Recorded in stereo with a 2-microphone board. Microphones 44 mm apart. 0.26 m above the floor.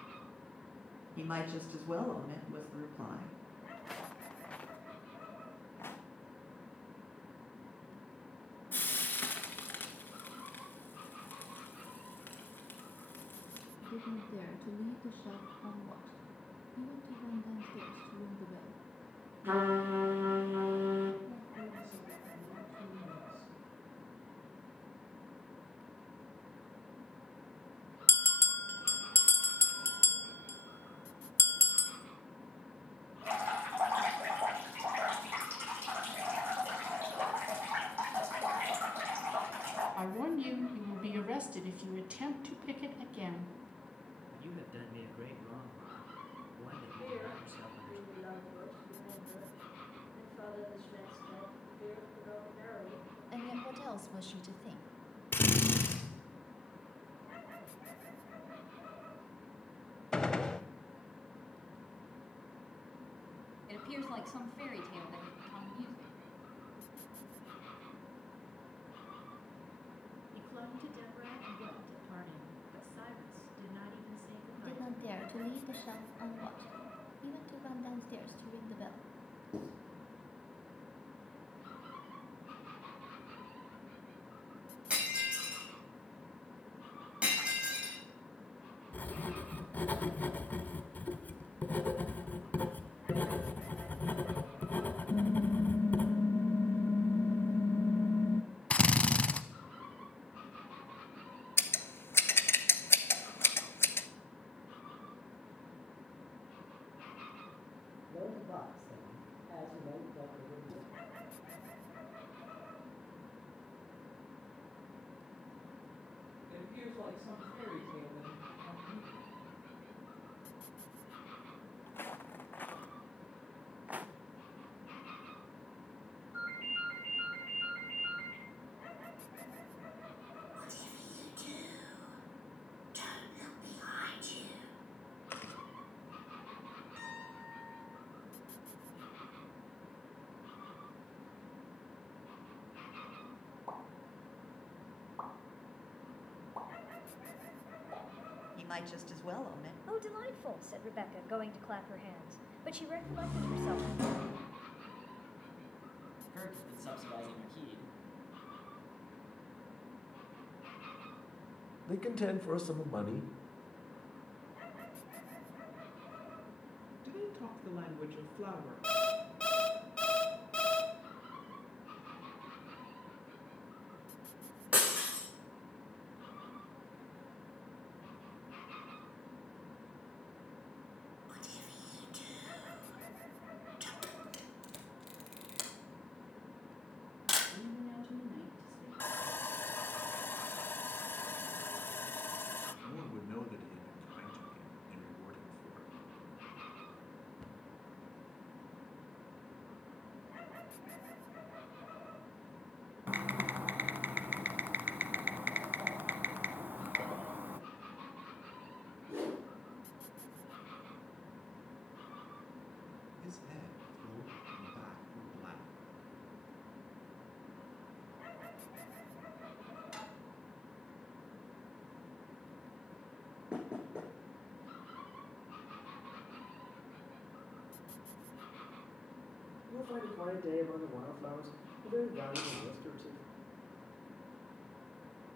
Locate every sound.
1.2 s a woman speaking: 45° right (ahead or behind), 1.9 m
3.8 s footsteps: centre (ahead or behind), 1.3 m; by 6.0 s 75° left (ahead or behind), 1.6 m
8.7 s frying: 50° left (ahead or behind), 2 m
13.8 s a woman speaking: 40° left (ahead or behind), 2.5 m
19.4 s a trumpet: 60° right (ahead or behind), 2.5 m
21.2 s a woman speaking: 70° right (ahead or behind), 5 m
28.1 s a bell: 75° left (ahead or behind), 0.9 m
33.2 s dripping: 65° right (ahead or behind), 9 m
40.0 s a woman speaking: 30° right (ahead or behind), 2.5 m
44.3 s a man speaking: 50° right (ahead or behind), 2.5 m
47.0 s a woman speaking: 15° left (ahead or behind), 3 m
53.3 s a woman speaking: centre (ahead or behind), 1.6 m
55.3 s a drill: 60° left (ahead or behind), 3 m
60.1 s a gunshot: 15° left (ahead or behind), 1.0 m
63.7 s a woman speaking: centre (ahead or behind), 2.5 m
70.3 s a woman speaking: 60° right (ahead or behind), 3 m
74.6 s a woman speaking: 45° left (ahead or behind), 1.6 m
79.5 s writing: 30° right (ahead or behind), 7.5 m
84.9 s breaking glass: 30° right (ahead or behind), 8.5 m
88.9 s writing: 45° left (ahead or behind), 1.5 m
95.1 s typing on a keyboard: 65° left (ahead or behind), 1.4 m
98.7 s a drill: 30° left (ahead or behind), 0.7 m
101.6 s scissors: 75° left (ahead or behind), 0.9 m
108.1 s a man speaking: 20° right (ahead or behind), 5 m
110.7 s writing: 10° right (ahead or behind), 2.5 m
116.5 s a woman speaking: 40° right (ahead or behind), 5 m
121.9 s footsteps: 70° left (ahead or behind), 1.2 m; by 124.1 s 45° right (ahead or behind), 0.8 m
126.3 s a ringtone: 45° right (ahead or behind), 9.5 m
130.6 s whispering: 75° right (ahead or behind), 7 m
135.3 s chewing: 65° left (ahead or behind), 1.5 m
137.0 s a piano: 70° right (ahead or behind), 9.5 m
143.7 s a pop: 40° right (ahead or behind), 2.5 m
148.6 s a woman speaking: 20° left (ahead or behind), 1.4 m
149.9 s a woman speaking: 30° right (ahead or behind), 1.0 m
152.9 s a door slam: 65° right (ahead or behind), 5.5 m
156.2 s a man speaking: 10° left (ahead or behind), 2.5 m
161.9 s a man speaking: 20° left (ahead or behind), 1.5 m
167.0 s a woman speaking: 50° right (ahead or behind), 3.5 m
168.8 s an alarm clock: 20° left (ahead or behind), 1.4 m
174.7 s breaking glass: 35° right (ahead or behind), 7.5 m
181.3 s whispering: 30° right (ahead or behind), 4 m
184.0 s a camera shutter: 5° right (ahead or behind), 3 m
187.5 s a woman speaking: 30° right (ahead or behind), 4 m
189.0 s sawing: 60° left (ahead or behind), 0.6 m
192.8 s a man speaking: 20° left (ahead or behind), 2.5 m
197.4 s a cupboard door: 5° left (ahead or behind), 1.3 m
203.1 s typing on a keyboard: 50° right (ahead or behind), 0.7 m
209.1 s a whoosh: 70° right (ahead or behind), 5 m
213.2 s a man speaking: 20° right (ahead or behind), 3.5 m
219.9 s dishes clattering: 25° right (ahead or behind), 3 m
223.5 s knocking: 30° right (ahead or behind), 8 m
229.7 s a man speaking: 75° right (ahead or behind), 6.5 m
232.3 s tearing paper: 40° right (ahead or behind), 7 m